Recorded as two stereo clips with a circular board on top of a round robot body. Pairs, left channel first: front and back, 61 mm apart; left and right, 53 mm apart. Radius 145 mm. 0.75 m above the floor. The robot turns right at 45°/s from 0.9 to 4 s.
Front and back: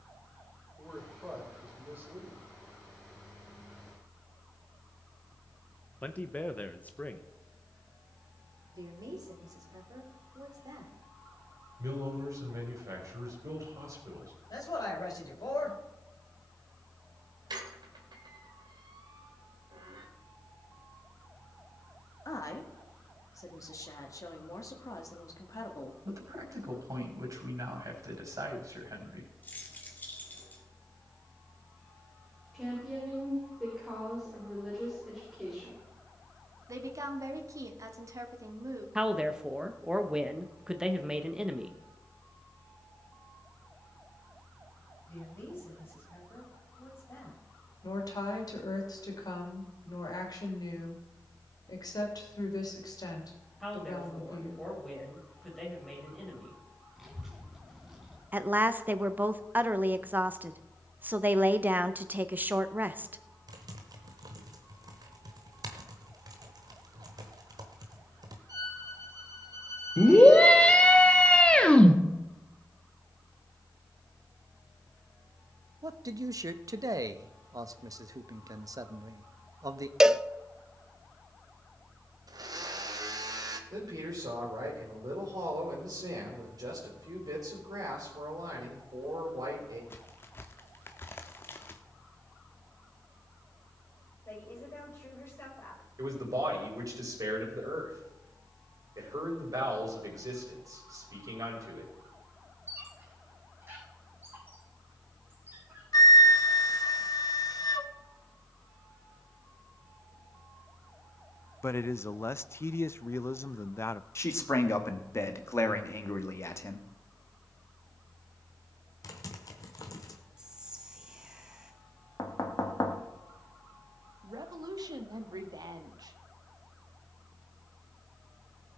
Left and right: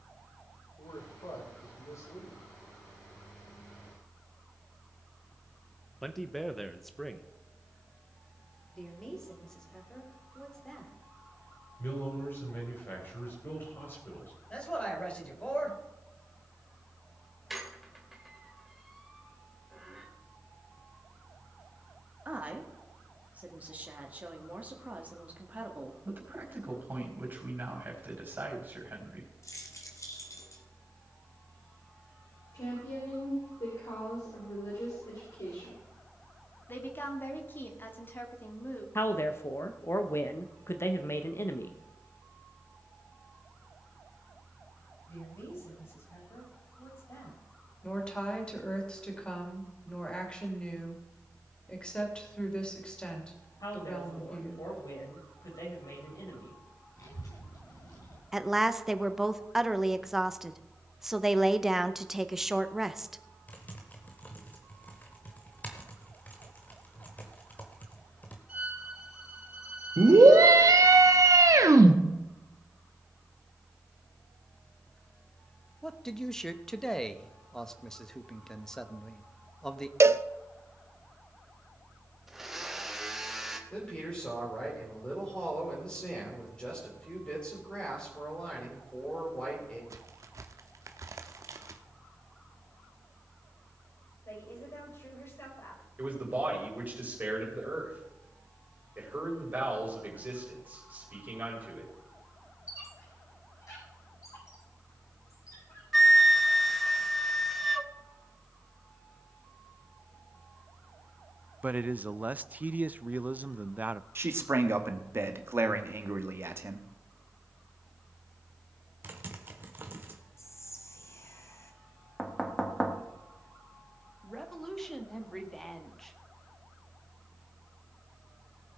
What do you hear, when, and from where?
0.8 s a man speaking: 75° left, 4 m; by 2.4 s 140° left, 4 m
6.0 s a man speaking: 10° left, 1.0 m
8.7 s a woman speaking: 170° left, 3.5 m
11.8 s a man speaking: 145° left, 4 m
14.5 s a man speaking: 20° left, 3.5 m
17.5 s a squeak: straight behind, 1.3 m
22.2 s a woman speaking: 25° right, 2.0 m
26.1 s a man speaking: 145° right, 4.5 m
29.4 s keys jangling: 65° left, 2 m
32.5 s a woman speaking: 95° left, 3.5 m
36.7 s a woman speaking: 145° left, 1.8 m
39.0 s a man speaking: 105° left, 1.1 m
45.1 s a woman speaking: 50° left, 6 m
47.8 s a woman speaking: 15° left, 3 m
53.6 s a man speaking: 85° left, 5.5 m
57.0 s a child speaking: 95° left, 4.5 m
58.3 s a woman speaking: 165° right, 1.0 m
63.5 s typing on a keyboard: 155° left, 0.9 m
68.5 s a violin: 160° right, 4.5 m
70.0 s a scream: 75° right, 1.5 m
75.8 s a man speaking: 170° left, 1.0 m
80.0 s a cowbell: 105° right, 0.6 m
82.3 s a blender: 175° right, 1.4 m
83.7 s a man speaking: 165° left, 4 m
89.9 s a crack: 55° right, 0.6 m
94.2 s a woman speaking: 50° left, 5.5 m
96.0 s a man speaking: 150° right, 4.5 m
102.7 s a squeak: 120° left, 5 m
105.9 s a flute: 5° left, 0.9 m
111.6 s a man speaking: 35° right, 0.5 m
114.2 s a man speaking: 45° right, 1.3 m
119.0 s typing on a keyboard: 35° right, 1.0 m
120.4 s whispering: 105° left, 1.4 m
122.2 s knocking: 10° left, 1.6 m
124.2 s a woman speaking: 175° left, 1.2 m